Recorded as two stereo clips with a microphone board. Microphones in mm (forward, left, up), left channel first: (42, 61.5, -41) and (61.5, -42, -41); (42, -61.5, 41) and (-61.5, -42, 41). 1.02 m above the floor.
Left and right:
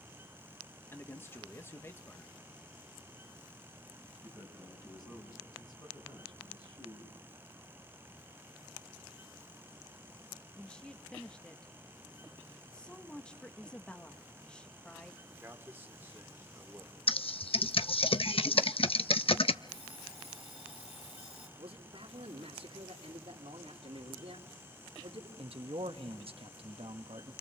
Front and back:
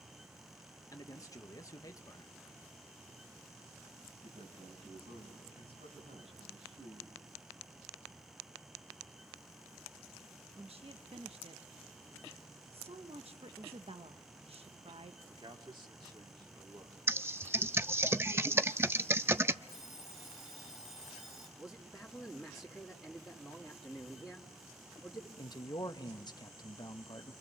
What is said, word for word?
and against Julius, who hates Bernard. When she had finished it, so much for Isabella, she cried. Countess and six, I love it. Was it battle and massacre that ended that long afternoon here? Or did it into your hands, Captain Baumgarten?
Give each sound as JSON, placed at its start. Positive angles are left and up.
{"t": 0.9, "sound": "a man speaking", "azimuth_deg": 40, "distance_m": 1.3}
{"t": 4.2, "sound": "a man speaking", "azimuth_deg": 150, "distance_m": 9.0}
{"t": 10.6, "sound": "a woman speaking", "azimuth_deg": 180, "distance_m": 1.1}
{"t": 15.3, "sound": "a man speaking", "azimuth_deg": -150, "distance_m": 2.5}
{"t": 17.1, "sound": "typing on a keyboard", "azimuth_deg": 110, "distance_m": 0.6}
{"t": 19.7, "sound": "an alarm clock", "azimuth_deg": 85, "distance_m": 8.0}
{"t": 21.6, "sound": "a man speaking", "azimuth_deg": -95, "distance_m": 2.5}
{"t": 25.4, "sound": "a man speaking", "azimuth_deg": -60, "distance_m": 1.2}